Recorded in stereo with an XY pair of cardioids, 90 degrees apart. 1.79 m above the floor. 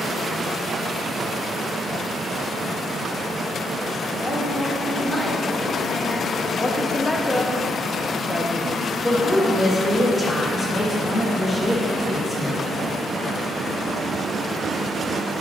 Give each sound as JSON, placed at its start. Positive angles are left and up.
{"t": 4.2, "sound": "a woman speaking", "azimuth_deg": 20, "distance_m": 2.5}
{"t": 6.6, "sound": "a woman speaking", "azimuth_deg": 20, "distance_m": 1.4}
{"t": 9.0, "sound": "a woman speaking", "azimuth_deg": 15, "distance_m": 3.5}